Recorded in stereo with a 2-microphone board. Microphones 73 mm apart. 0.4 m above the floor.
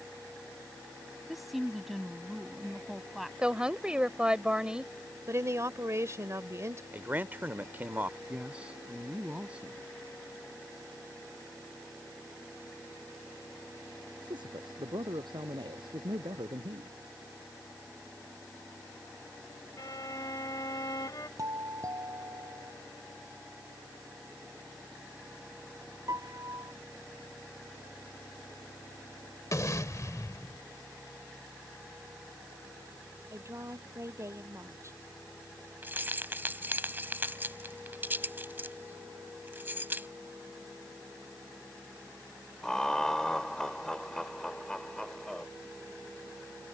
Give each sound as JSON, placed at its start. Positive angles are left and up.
{"t": 1.3, "sound": "a woman speaking", "side_deg": 0}
{"t": 3.4, "sound": "a woman speaking", "side_deg": -10}
{"t": 5.3, "sound": "a woman speaking", "side_deg": -40}
{"t": 6.9, "sound": "a man speaking", "side_deg": -25}
{"t": 8.3, "sound": "a man speaking", "side_deg": -15}
{"t": 14.2, "sound": "a man speaking", "side_deg": -80}
{"t": 19.8, "sound": "a violin", "side_deg": 60}
{"t": 21.4, "sound": "a doorbell", "side_deg": -50}
{"t": 26.1, "sound": "a piano", "side_deg": -50}
{"t": 29.5, "sound": "an explosion", "side_deg": 45}
{"t": 33.3, "sound": "a woman speaking", "side_deg": -40}
{"t": 35.8, "sound": "keys jangling", "side_deg": -30}
{"t": 42.6, "sound": "laughter", "side_deg": 10}